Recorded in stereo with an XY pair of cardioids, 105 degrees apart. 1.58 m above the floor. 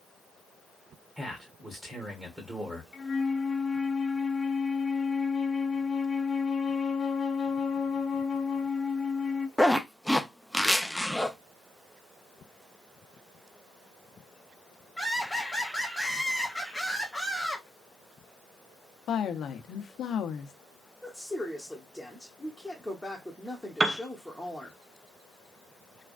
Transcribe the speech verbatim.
Cat was tearing at the door. Firelight and flowers. But seriously, Dent, we can't go back with nothing to show for all our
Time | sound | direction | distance
1.2 | a man speaking | 15° right | 1.4 m
2.9 | a flute | 35° left | 0.5 m
9.6 | a zipper | straight ahead | 0.6 m
15.0 | laughter | 5° left | 1.4 m
19.1 | a woman speaking | 65° left | 0.7 m
21.0 | a woman speaking | straight ahead | 1.0 m
23.8 | a piano | 15° right | 0.6 m